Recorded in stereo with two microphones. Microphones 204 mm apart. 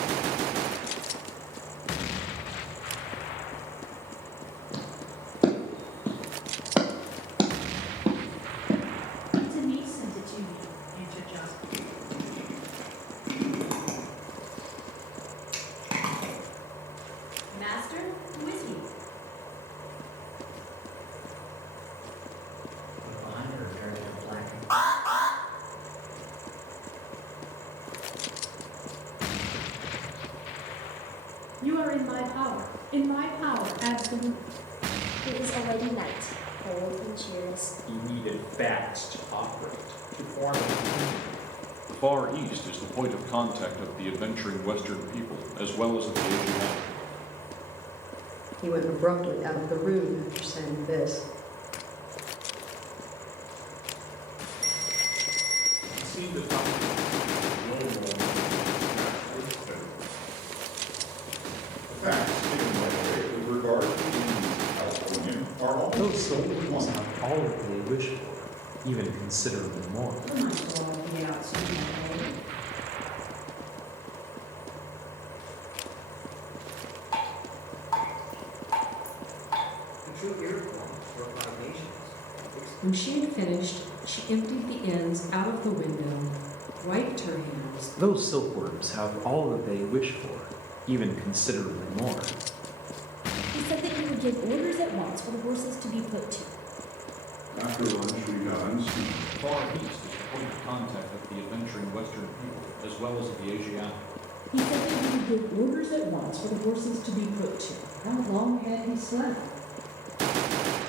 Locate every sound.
4.7 s footsteps: 30° left (ahead or behind), 1.5 m; by 9.4 s 45° right (ahead or behind), 1.7 m
9.3 s a woman speaking: 75° left (ahead or behind), 1.8 m
11.6 s chewing: 25° right (ahead or behind), 1.2 m
17.5 s a woman speaking: 50° left (ahead or behind), 2 m
23.1 s a man speaking: 75° right (ahead or behind), 2.5 m
24.7 s an alarm: 15° left (ahead or behind), 1.1 m
31.6 s a woman speaking: 75° right (ahead or behind), 1.5 m
35.2 s a woman speaking: 20° left (ahead or behind), 1.2 m
37.9 s a man speaking: 60° left (ahead or behind), 1.3 m
41.9 s a man speaking: 5° left (ahead or behind), 0.9 m
48.6 s a woman speaking: 5° right (ahead or behind), 1.4 m
54.6 s a bell: 65° right (ahead or behind), 1.1 m
56.0 s a man speaking: 15° right (ahead or behind), 1.8 m
57.5 s a man speaking: 65° left (ahead or behind), 2 m
61.9 s a man speaking: 45° right (ahead or behind), 3 m
66.0 s a man speaking: 15° right (ahead or behind), 1.2 m
70.2 s a woman speaking: 65° right (ahead or behind), 3.5 m
77.1 s dripping: 20° left (ahead or behind), 1.9 m
80.0 s a man speaking: 65° left (ahead or behind), 2.5 m
82.8 s a woman speaking: 60° left (ahead or behind), 1.2 m
88.0 s a man speaking: 5° right (ahead or behind), 0.9 m
93.5 s a woman speaking: 40° right (ahead or behind), 1.0 m
97.5 s a man speaking: 70° right (ahead or behind), 2.5 m
99.3 s a man speaking: 10° right (ahead or behind), 0.9 m
104.5 s a woman speaking: 60° left (ahead or behind), 0.9 m
108.0 s a woman speaking: 45° right (ahead or behind), 1.2 m